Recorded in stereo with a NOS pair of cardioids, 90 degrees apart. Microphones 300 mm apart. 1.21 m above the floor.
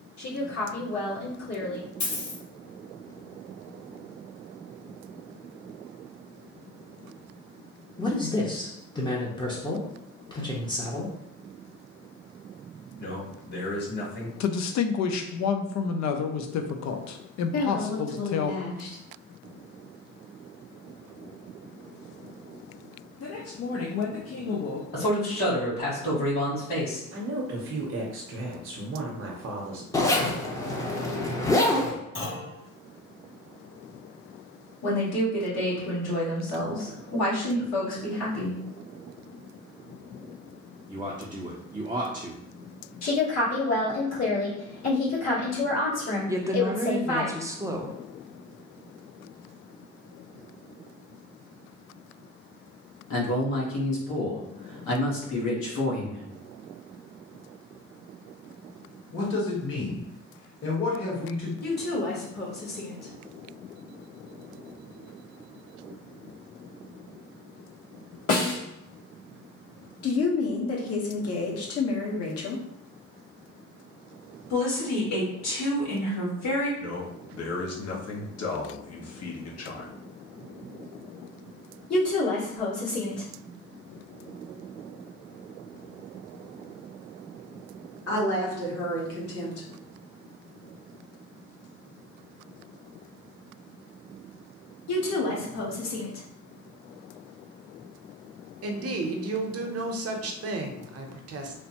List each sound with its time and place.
0.2 s a woman speaking: 60° left, 1.7 m
2.0 s a dropped coin: 70° left, 2.0 m
8.0 s a man speaking: 15° left, 0.7 m
13.0 s a man speaking: 35° left, 1.6 m
14.4 s a man speaking: 70° left, 0.5 m
17.5 s a woman speaking: 60° left, 1.2 m
23.2 s a woman speaking: 55° left, 0.7 m
24.9 s a man speaking: 40° left, 1.8 m
27.1 s a woman speaking: 55° right, 0.7 m
29.9 s a zipper: 10° left, 0.7 m
32.1 s a clunk: 40° left, 2.0 m
34.8 s a woman speaking: 65° left, 1.7 m
40.9 s a man speaking: 15° right, 0.5 m
43.0 s a woman speaking: 60° left, 1.9 m
46.3 s a woman speaking: 10° right, 0.6 m
53.1 s a man speaking: 65° left, 1.2 m
59.1 s a man speaking: 45° left, 1.9 m
61.6 s a woman speaking: 35° left, 1.1 m
68.3 s a snare drum: 50° left, 1.9 m
70.0 s a woman speaking: 50° left, 1.1 m
74.5 s a woman speaking: 65° left, 1.7 m
76.8 s a man speaking: 55° left, 1.0 m
81.9 s a woman speaking: 55° left, 1.5 m
88.1 s a woman speaking: 50° left, 1.7 m
94.9 s a woman speaking: 65° left, 1.1 m
98.6 s a woman speaking: 50° right, 0.7 m